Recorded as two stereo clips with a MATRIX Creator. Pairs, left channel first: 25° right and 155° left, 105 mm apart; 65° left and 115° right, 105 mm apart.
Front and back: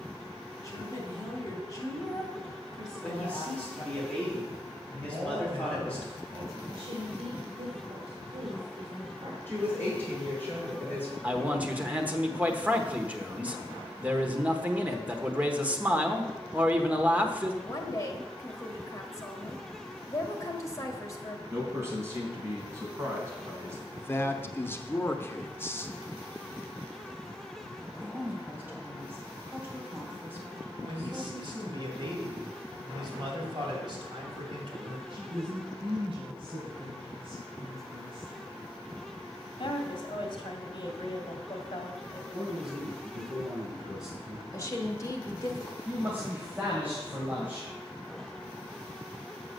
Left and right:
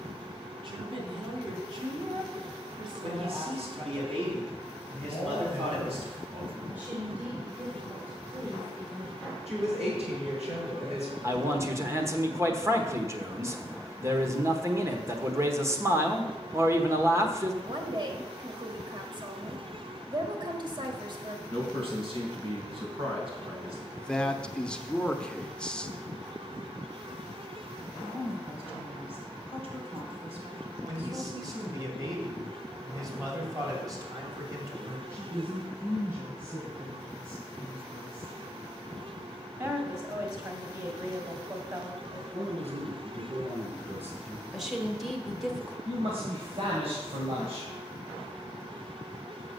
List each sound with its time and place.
0.6 s a woman speaking: 80° right, 3 m
3.0 s a man speaking: 100° right, 3.5 m
5.1 s a man speaking: 85° right, 5.5 m
6.7 s a woman speaking: 175° left, 1.8 m
9.5 s a woman speaking: 95° right, 5.5 m
11.2 s a man speaking: 140° right, 1.1 m
17.6 s a woman speaking: 75° right, 1.4 m
21.5 s a man speaking: 140° right, 3.5 m
23.9 s a man speaking: straight ahead, 0.8 m
28.0 s a woman speaking: 130° right, 3 m
30.9 s a man speaking: 165° right, 3 m
35.1 s a woman speaking: straight behind, 3.5 m
39.6 s a woman speaking: 60° right, 2.5 m
42.3 s a man speaking: 120° right, 3.5 m
44.5 s a woman speaking: 25° right, 1.4 m
45.9 s a man speaking: 130° right, 1.9 m